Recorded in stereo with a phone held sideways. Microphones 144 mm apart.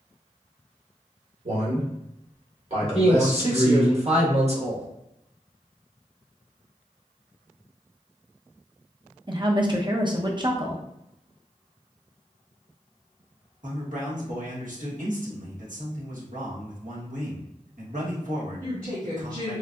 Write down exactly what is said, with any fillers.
One, by the Being less six years and five months old. And how Mister Harrison would chuckle. Farmer Brown's boy understood instantly that something was wrong with one wing, and running forward, You take a Jim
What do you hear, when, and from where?
1.4 s a man speaking: 50° right (ahead or behind), 1.6 m
2.8 s a man speaking: 45° right (ahead or behind), 1.2 m
9.3 s a woman speaking: 35° right (ahead or behind), 0.6 m
13.6 s a man speaking: 65° right (ahead or behind), 1.3 m
18.6 s a woman speaking: 70° right (ahead or behind), 1.4 m